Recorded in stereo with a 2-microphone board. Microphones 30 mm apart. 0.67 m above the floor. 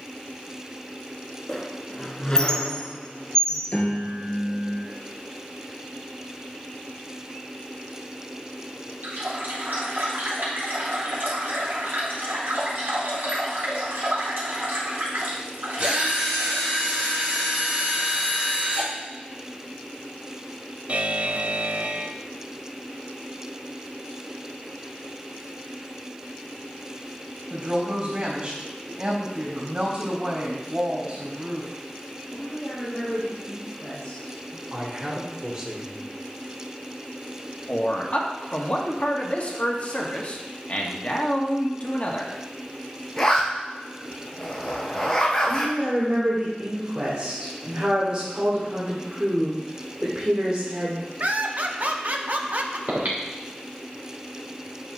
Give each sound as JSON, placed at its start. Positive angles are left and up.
{"t": 1.5, "sound": "a squeak", "side_deg": 20, "distance_m": 1.0}
{"t": 3.7, "sound": "a piano", "side_deg": 30, "distance_m": 2.0}
{"t": 9.0, "sound": "a running tap", "side_deg": -85, "distance_m": 3.5}
{"t": 15.8, "sound": "a drill", "side_deg": -40, "distance_m": 3.5}
{"t": 20.9, "sound": "a buzzer", "side_deg": -50, "distance_m": 0.5}
{"t": 27.5, "sound": "a woman speaking", "side_deg": -35, "distance_m": 3.0}
{"t": 32.3, "sound": "a woman speaking", "side_deg": 20, "distance_m": 4.0}
{"t": 34.7, "sound": "a man speaking", "side_deg": -35, "distance_m": 2.5}
{"t": 37.7, "sound": "a man speaking", "side_deg": 40, "distance_m": 1.3}
{"t": 43.2, "sound": "a zipper", "side_deg": 15, "distance_m": 3.5}
{"t": 45.5, "sound": "a woman speaking", "side_deg": -35, "distance_m": 1.8}
{"t": 51.2, "sound": "laughter", "side_deg": -50, "distance_m": 0.8}
{"t": 52.9, "sound": "breathing", "side_deg": -60, "distance_m": 2.5}